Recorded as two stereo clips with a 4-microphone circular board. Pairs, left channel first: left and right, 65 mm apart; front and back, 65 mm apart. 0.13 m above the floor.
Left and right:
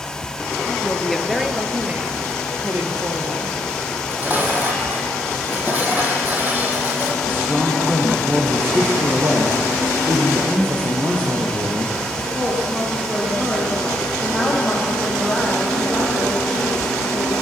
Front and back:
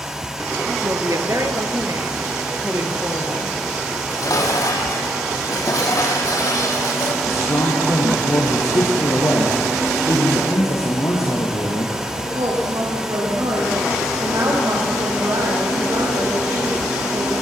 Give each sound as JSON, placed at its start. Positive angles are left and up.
{"t": 0.8, "sound": "a woman speaking", "azimuth_deg": 165, "distance_m": 3.0}
{"t": 3.9, "sound": "dishes clattering", "azimuth_deg": -30, "distance_m": 3.5}
{"t": 7.2, "sound": "a man speaking", "azimuth_deg": -35, "distance_m": 4.5}
{"t": 12.2, "sound": "a woman speaking", "azimuth_deg": 180, "distance_m": 7.0}